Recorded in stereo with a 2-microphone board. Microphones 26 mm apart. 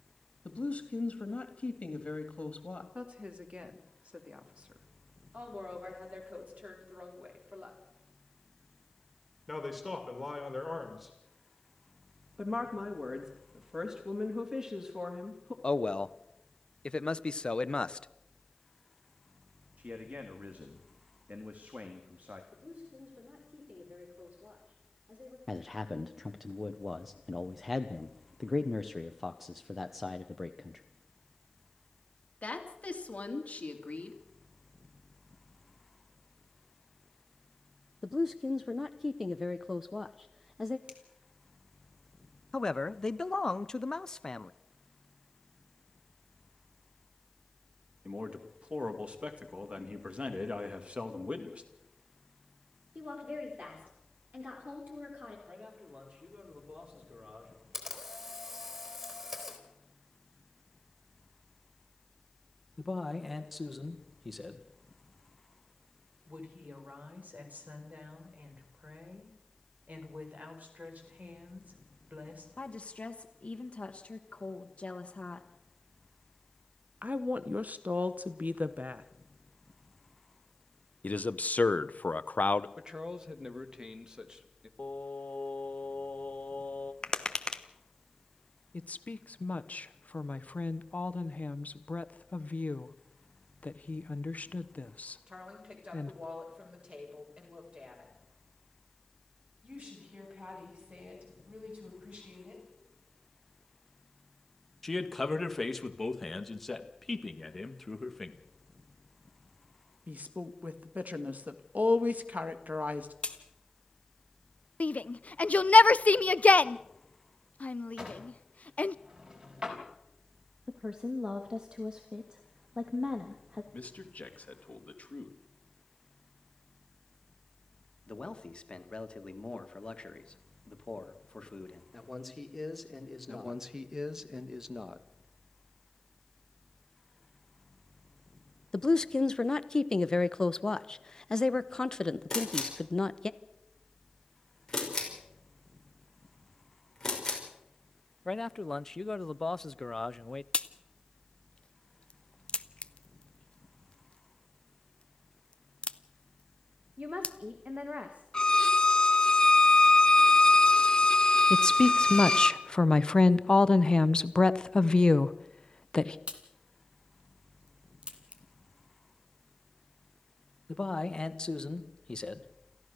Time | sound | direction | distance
0.5 | a woman speaking | 55° left (ahead or behind) | 1.8 m
3.0 | a woman speaking | 50° right (ahead or behind) | 2.5 m
5.3 | a woman speaking | 60° right (ahead or behind) | 4.5 m
9.5 | a man speaking | 5° right (ahead or behind) | 2.5 m
12.4 | a woman speaking | 20° right (ahead or behind) | 2.5 m
15.6 | a man speaking | 35° left (ahead or behind) | 0.8 m
19.8 | a man speaking | 80° right | 1.8 m
22.5 | a woman speaking | 65° right (ahead or behind) | 4 m
25.5 | a man speaking | 5° right (ahead or behind) | 0.9 m
32.4 | a woman speaking | 55° left (ahead or behind) | 3 m
38.0 | a woman speaking | 10° right (ahead or behind) | 0.7 m
40.9 | a finger snap | 45° right (ahead or behind) | 2.5 m
42.5 | a man speaking | 25° left (ahead or behind) | 0.5 m
48.0 | a man speaking | 45° right (ahead or behind) | 2 m
53.0 | a woman speaking | 70° right (ahead or behind) | 4.5 m
55.5 | a man speaking | 60° right (ahead or behind) | 5 m
57.7 | a camera shutter | 15° right (ahead or behind) | 3.5 m
62.8 | a man speaking | 5° right (ahead or behind) | 1.6 m
66.3 | a woman speaking | 85° right | 4.5 m
72.6 | a woman speaking | 50° left (ahead or behind) | 1.2 m
77.0 | a woman speaking | 80° right | 0.8 m
81.0 | a man speaking | 75° left (ahead or behind) | 0.9 m
82.8 | a man speaking | 30° right (ahead or behind) | 2.0 m
84.8 | singing | 70° left (ahead or behind) | 1.4 m
87.0 | tapping | 25° left (ahead or behind) | 1.2 m
88.7 | a woman speaking | 70° left (ahead or behind) | 1.1 m
95.3 | a woman speaking | 50° right (ahead or behind) | 7 m
99.6 | a woman speaking | 60° right (ahead or behind) | 7.5 m
104.8 | a man speaking | 5° left (ahead or behind) | 1.5 m
110.1 | a woman speaking | 85° right | 1.6 m
113.2 | a crack | 45° left (ahead or behind) | 1.9 m
114.8 | a shout | 65° left (ahead or behind) | 0.6 m
118.0 | a drawer | 35° right (ahead or behind) | 4 m
120.7 | a woman speaking | 30° right (ahead or behind) | 1.5 m
123.7 | a man speaking | 60° left (ahead or behind) | 2.5 m
128.1 | a man speaking | 40° left (ahead or behind) | 1.5 m
131.9 | a man speaking | 5° left (ahead or behind) | 2 m
133.3 | a man speaking | 20° right (ahead or behind) | 1.3 m
138.7 | a woman speaking | 25° left (ahead or behind) | 0.9 m
142.3 | a camera shutter | 20° left (ahead or behind) | 5.5 m
148.2 | a man speaking | 20° left (ahead or behind) | 0.6 m
150.5 | a crack | 45° left (ahead or behind) | 0.7 m
157.0 | a woman speaking | 65° right (ahead or behind) | 1.6 m
158.3 | a violin | 25° left (ahead or behind) | 1.0 m
161.5 | a woman speaking | 30° left (ahead or behind) | 0.8 m
166.3 | a crack | 50° right (ahead or behind) | 2 m
170.7 | a man speaking | 30° left (ahead or behind) | 1.3 m